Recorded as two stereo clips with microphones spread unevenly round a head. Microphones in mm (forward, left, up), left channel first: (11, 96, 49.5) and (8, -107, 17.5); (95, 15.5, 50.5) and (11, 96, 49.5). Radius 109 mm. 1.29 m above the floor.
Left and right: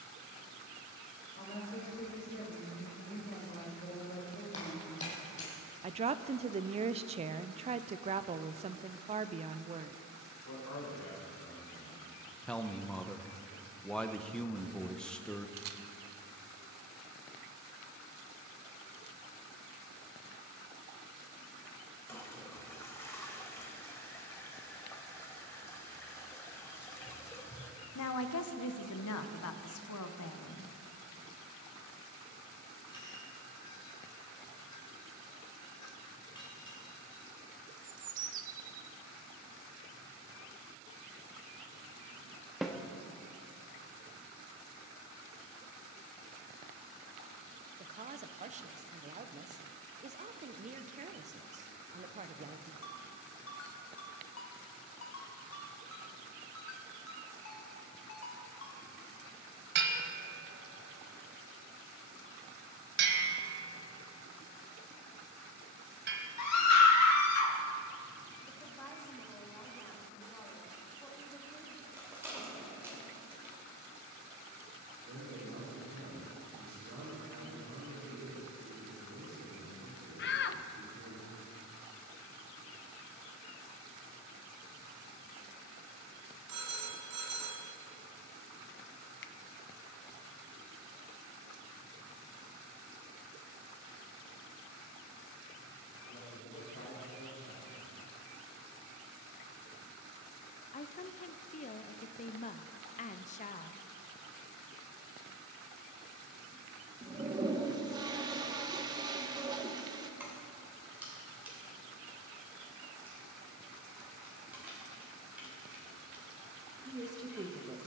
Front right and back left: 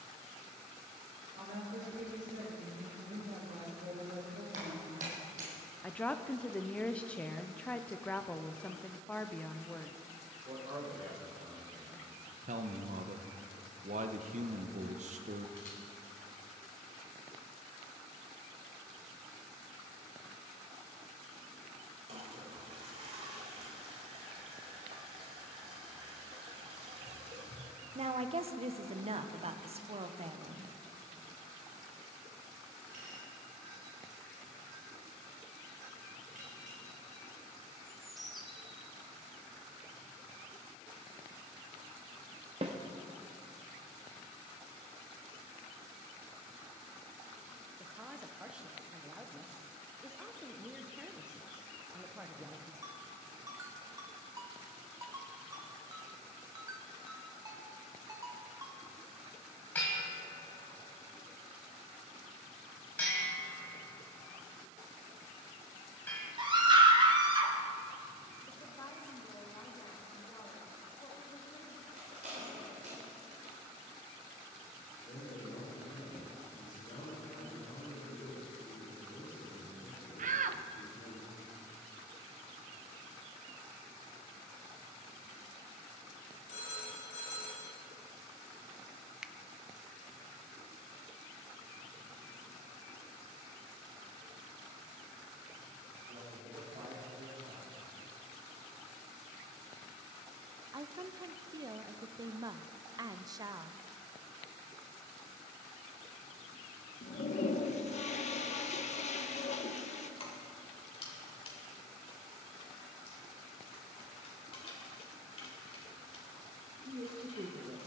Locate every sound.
1.4 s a woman speaking: 140° left, 5.5 m
4.5 s footsteps: 140° left, 3 m
5.8 s a woman speaking: 120° right, 0.5 m
10.4 s a man speaking: 95° left, 5 m
12.5 s a man speaking: 175° left, 0.7 m
15.6 s a camera shutter: 95° right, 0.9 m
22.1 s a toilet flushing: 155° left, 1.3 m
27.9 s a woman speaking: 100° left, 1.0 m
32.9 s a clink: 155° left, 3.5 m
37.8 s a bird: 135° right, 0.5 m
42.6 s a snare drum: 170° left, 0.8 m
47.8 s a woman speaking: 140° right, 0.8 m
52.8 s a ringtone: 80° left, 1.9 m
59.8 s a bell: 120° right, 1.4 m
66.4 s a scream: 85° left, 3 m
68.5 s a woman speaking: 10° left, 2.0 m
71.9 s a rattle: 175° right, 2.5 m
75.0 s a man speaking: 80° right, 4.5 m
80.2 s a shout: 130° left, 0.8 m
86.5 s a phone ringing: 80° right, 2 m
89.2 s a finger snap: 50° left, 0.7 m
96.1 s a man speaking: 125° left, 4 m
100.7 s a woman speaking: 125° left, 0.5 m
107.0 s a toilet flushing: 20° right, 0.9 m
110.2 s keys jangling: 5° right, 3.5 m
116.8 s a woman speaking: 165° right, 1.4 m